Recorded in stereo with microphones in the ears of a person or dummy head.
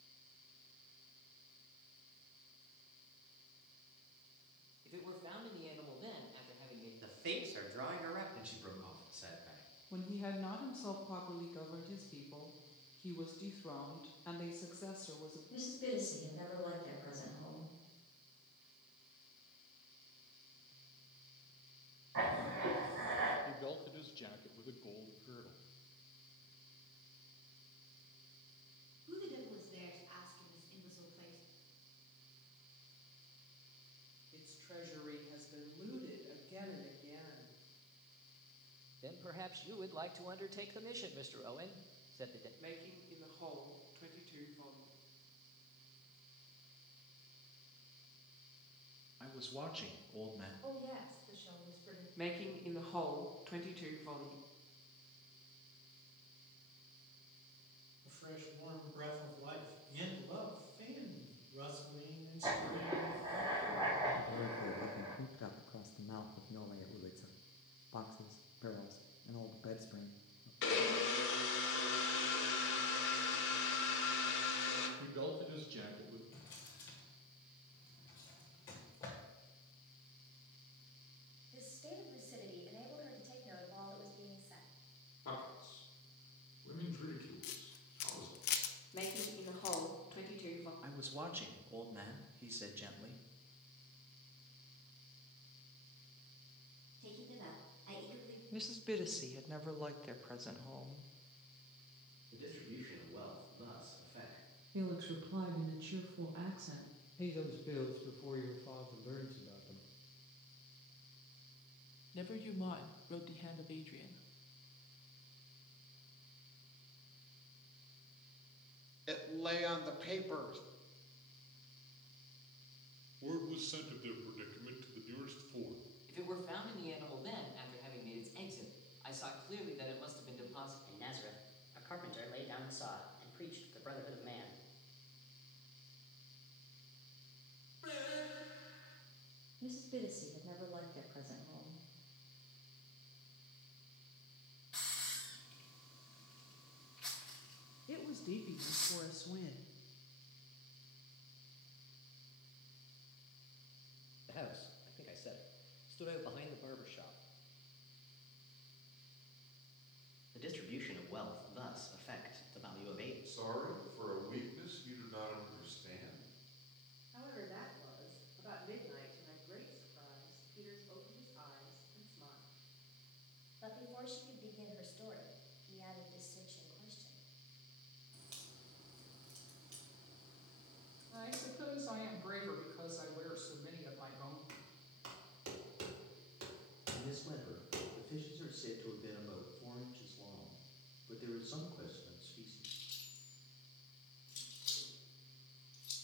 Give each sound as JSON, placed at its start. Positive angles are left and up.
{"t": 4.8, "sound": "a man speaking", "side_deg": -25, "distance_m": 1.1}
{"t": 7.0, "sound": "a man speaking", "side_deg": -60, "distance_m": 1.6}
{"t": 8.3, "sound": "a man speaking", "side_deg": -10, "distance_m": 2.5}
{"t": 9.9, "sound": "a woman speaking", "side_deg": 10, "distance_m": 1.0}
{"t": 15.5, "sound": "a woman speaking", "side_deg": 40, "distance_m": 4.5}
{"t": 22.1, "sound": "writing", "side_deg": -75, "distance_m": 4.5}
{"t": 23.4, "sound": "a man speaking", "side_deg": 25, "distance_m": 0.7}
{"t": 29.1, "sound": "a woman speaking", "side_deg": -30, "distance_m": 3.0}
{"t": 34.3, "sound": "a woman speaking", "side_deg": -15, "distance_m": 2.0}
{"t": 39.0, "sound": "a man speaking", "side_deg": -15, "distance_m": 0.6}
{"t": 42.6, "sound": "a woman speaking", "side_deg": -40, "distance_m": 1.6}
{"t": 49.2, "sound": "a man speaking", "side_deg": -5, "distance_m": 0.8}
{"t": 50.6, "sound": "a woman speaking", "side_deg": -30, "distance_m": 3.0}
{"t": 52.2, "sound": "a woman speaking", "side_deg": 0, "distance_m": 1.1}
{"t": 58.0, "sound": "a man speaking", "side_deg": -50, "distance_m": 3.5}
{"t": 62.4, "sound": "writing", "side_deg": -25, "distance_m": 2.5}
{"t": 64.2, "sound": "a man speaking", "side_deg": 85, "distance_m": 0.6}
{"t": 70.6, "sound": "a blender", "side_deg": 60, "distance_m": 1.5}
{"t": 75.0, "sound": "a man speaking", "side_deg": -60, "distance_m": 1.2}
{"t": 76.3, "sound": "a drawer", "side_deg": 20, "distance_m": 1.4}
{"t": 81.5, "sound": "a woman speaking", "side_deg": -10, "distance_m": 3.0}
{"t": 85.2, "sound": "a man speaking", "side_deg": 80, "distance_m": 1.7}
{"t": 87.4, "sound": "a camera shutter", "side_deg": 50, "distance_m": 0.8}
{"t": 88.9, "sound": "a woman speaking", "side_deg": 25, "distance_m": 1.3}
{"t": 90.8, "sound": "a man speaking", "side_deg": -15, "distance_m": 1.0}
{"t": 97.0, "sound": "a woman speaking", "side_deg": -65, "distance_m": 2.0}
{"t": 98.5, "sound": "a woman speaking", "side_deg": 0, "distance_m": 0.7}
{"t": 102.3, "sound": "a man speaking", "side_deg": -45, "distance_m": 2.0}
{"t": 104.7, "sound": "a woman speaking", "side_deg": -55, "distance_m": 1.0}
{"t": 107.2, "sound": "a man speaking", "side_deg": 20, "distance_m": 0.8}
{"t": 112.1, "sound": "a woman speaking", "side_deg": 30, "distance_m": 0.5}
{"t": 119.1, "sound": "a woman speaking", "side_deg": -5, "distance_m": 1.1}
{"t": 123.2, "sound": "a man speaking", "side_deg": -40, "distance_m": 1.3}
{"t": 126.1, "sound": "a man speaking", "side_deg": 0, "distance_m": 2.5}
{"t": 130.9, "sound": "a man speaking", "side_deg": 10, "distance_m": 1.6}
{"t": 137.8, "sound": "singing", "side_deg": 75, "distance_m": 1.7}
{"t": 139.6, "sound": "a woman speaking", "side_deg": -30, "distance_m": 0.7}
{"t": 144.7, "sound": "a hiss", "side_deg": 5, "distance_m": 1.7}
{"t": 147.9, "sound": "a woman speaking", "side_deg": 60, "distance_m": 0.5}
{"t": 154.3, "sound": "a man speaking", "side_deg": 40, "distance_m": 0.6}
{"t": 160.3, "sound": "a man speaking", "side_deg": 5, "distance_m": 1.8}
{"t": 163.2, "sound": "a man speaking", "side_deg": -45, "distance_m": 3.0}
{"t": 167.1, "sound": "a woman speaking", "side_deg": -20, "distance_m": 2.5}
{"t": 173.6, "sound": "a woman speaking", "side_deg": 5, "distance_m": 2.5}
{"t": 178.1, "sound": "a crack", "side_deg": -15, "distance_m": 1.1}
{"t": 181.1, "sound": "a woman speaking", "side_deg": -15, "distance_m": 2.5}
{"t": 184.5, "sound": "knocking", "side_deg": -70, "distance_m": 2.0}
{"t": 186.9, "sound": "a man speaking", "side_deg": 10, "distance_m": 1.5}
{"t": 192.6, "sound": "keys jangling", "side_deg": 50, "distance_m": 3.0}